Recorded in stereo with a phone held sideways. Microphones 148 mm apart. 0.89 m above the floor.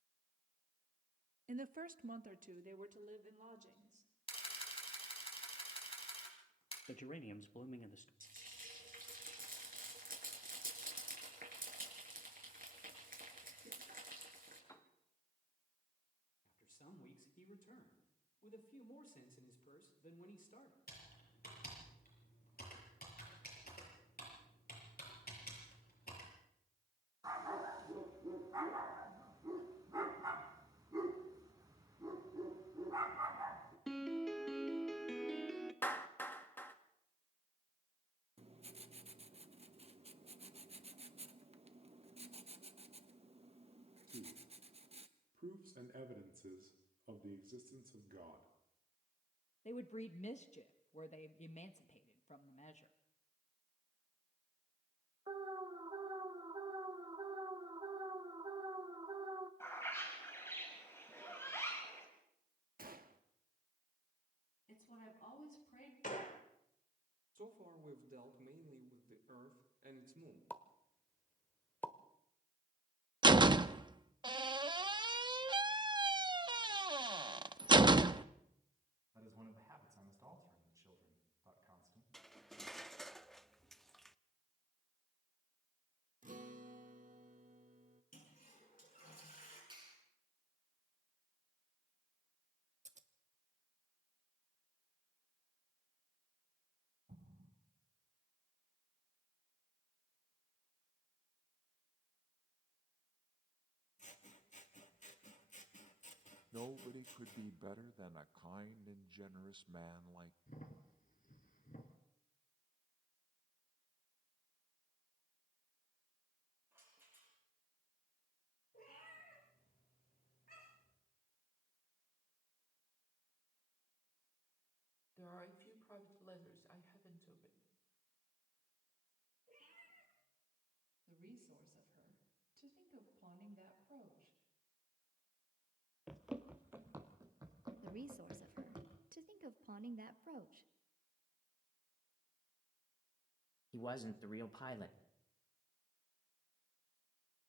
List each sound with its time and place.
1.5 s a woman speaking: 55° right (ahead or behind), 0.6 m; by 4.1 s 50° right (ahead or behind), 3 m
4.3 s a camera shutter: 40° left (ahead or behind), 4.5 m
6.9 s a man speaking: 55° left (ahead or behind), 1.1 m
8.2 s frying: 65° right (ahead or behind), 6 m
14.7 s a piano: 20° left (ahead or behind), 1.6 m
16.4 s a man speaking: 60° left (ahead or behind), 3.5 m
20.9 s typing on a keyboard: 85° left, 7.5 m
27.2 s a dog barking: 25° right (ahead or behind), 3 m
33.9 s a piano: centre (ahead or behind), 1.2 m
35.8 s a clap: 15° left (ahead or behind), 1.3 m
38.4 s writing: 45° right (ahead or behind), 1.0 m
44.1 s a man speaking: 70° right (ahead or behind), 2 m
49.6 s a woman speaking: 50° left (ahead or behind), 1.0 m
55.3 s an alarm: 30° right (ahead or behind), 1.0 m
59.6 s a bird: 20° left (ahead or behind), 5 m
62.8 s a gunshot: 70° right (ahead or behind), 1.1 m
64.7 s a woman speaking: 60° left (ahead or behind), 8 m
66.0 s a gunshot: 60° left (ahead or behind), 1.9 m
67.3 s a man speaking: 65° right (ahead or behind), 3 m
70.5 s a pop: 10° left (ahead or behind), 1.1 m
73.2 s a door slam: 30° right (ahead or behind), 0.6 m
79.1 s a man speaking: 20° right (ahead or behind), 5.5 m
82.1 s cutlery clinking: 5° left (ahead or behind), 0.6 m
83.6 s knocking: 25° left (ahead or behind), 7 m
86.2 s a guitar: 60° right (ahead or behind), 1.3 m
88.1 s a toilet flushing: 65° left (ahead or behind), 7.5 m
89.7 s a clap: 30° right (ahead or behind), 9.5 m
92.8 s scissors: 50° right (ahead or behind), 1.2 m
97.1 s an explosion: 75° right (ahead or behind), 5.5 m
104.0 s scissors: 55° left (ahead or behind), 1.6 m
106.5 s a man speaking: 30° right (ahead or behind), 0.7 m
110.5 s a crack: 60° left (ahead or behind), 1.7 m
116.7 s a rattle: 15° right (ahead or behind), 10 m
118.7 s a cat meowing: 85° left, 9.5 m
125.2 s a woman speaking: 15° left (ahead or behind), 3.5 m
129.5 s a cat meowing: 60° right (ahead or behind), 9 m
131.1 s a woman speaking: 80° right, 5.5 m
136.1 s running footsteps: centre (ahead or behind), 1.2 m; by 138.8 s 30° right (ahead or behind), 3.5 m
137.8 s a woman speaking: 70° right (ahead or behind), 0.9 m
143.7 s a man speaking: 25° left (ahead or behind), 1.2 m